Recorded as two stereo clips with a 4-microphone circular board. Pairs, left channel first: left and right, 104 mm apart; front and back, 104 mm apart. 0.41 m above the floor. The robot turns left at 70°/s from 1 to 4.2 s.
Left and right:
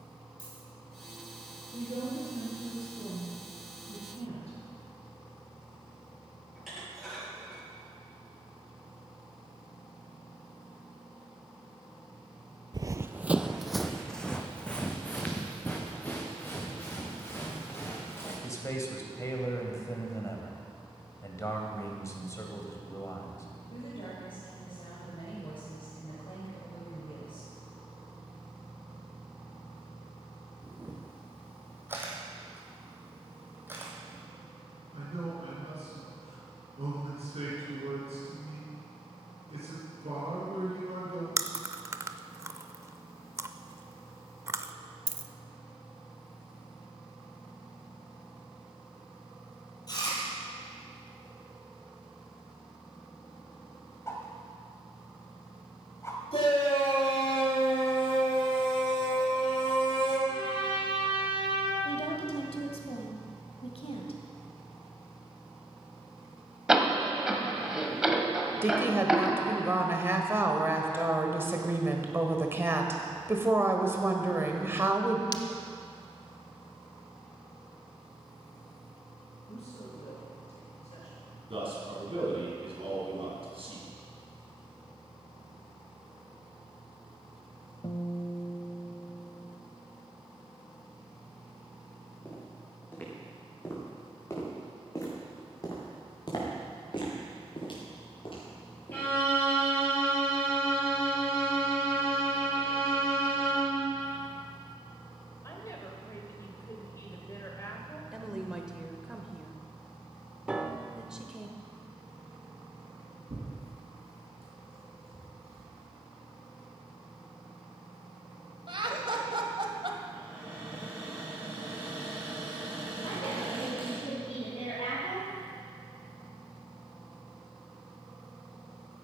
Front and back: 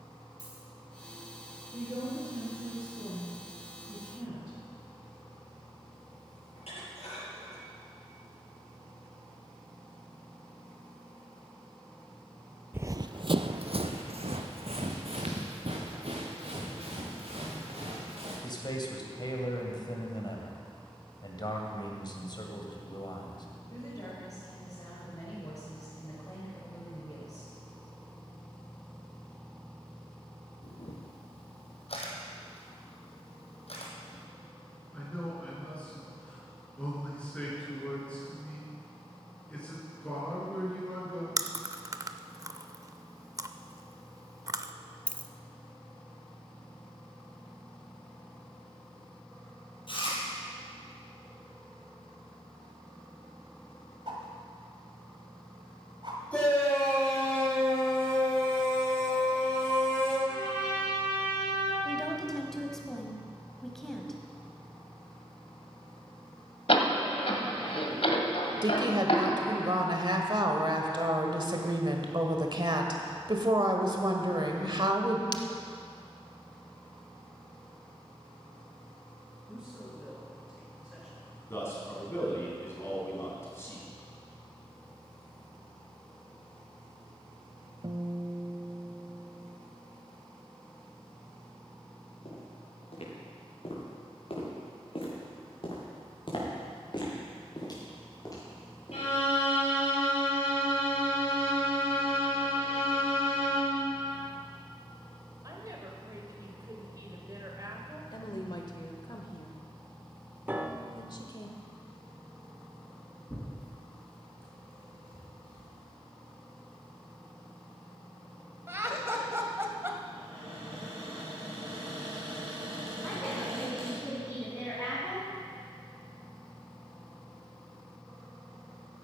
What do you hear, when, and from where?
0.4 s a dropped coin: 130° left, 6 m
1.7 s a woman speaking: 95° right, 5.5 m; by 4.6 s 90° left, 5.5 m
6.5 s dishes clattering: straight ahead, 6.5 m
12.7 s running footsteps: 120° right, 0.5 m; by 18.3 s 160° left, 4.5 m
18.4 s a man speaking: 35° left, 2 m
23.7 s a woman speaking: 55° left, 6.5 m
30.6 s a camera shutter: 20° right, 2.5 m
34.9 s a man speaking: 80° right, 5.5 m
41.4 s chewing: 140° right, 0.6 m
45.1 s a dropped coin: 80° right, 0.6 m
49.9 s chewing: 40° left, 3.5 m
54.1 s a whoosh: 150° left, 2.0 m
56.3 s a shout: 75° left, 2.5 m
60.3 s a trumpet: 50° left, 3 m
61.9 s a woman speaking: 85° left, 2.0 m
66.7 s a door slam: 5° right, 1.8 m
68.6 s a woman speaking: 150° right, 1.6 m
75.3 s breaking glass: 45° left, 0.7 m
79.5 s a man speaking: 90° left, 6 m
81.5 s a man speaking: 65° right, 4.5 m
87.8 s a guitar: 135° left, 0.6 m
92.2 s footsteps: 15° left, 5.5 m; by 99.6 s 65° left, 5 m
98.9 s a violin: 15° left, 5 m
105.4 s a woman speaking: 140° left, 2 m
108.1 s a woman speaking: 10° right, 1.1 m
110.5 s a piano: 150° right, 0.9 m
113.3 s tearing paper: 75° right, 5.5 m
118.7 s laughter: 115° right, 1.8 m
120.1 s a cupboard door: 160° right, 5.5 m
123.0 s a woman speaking: 70° left, 4 m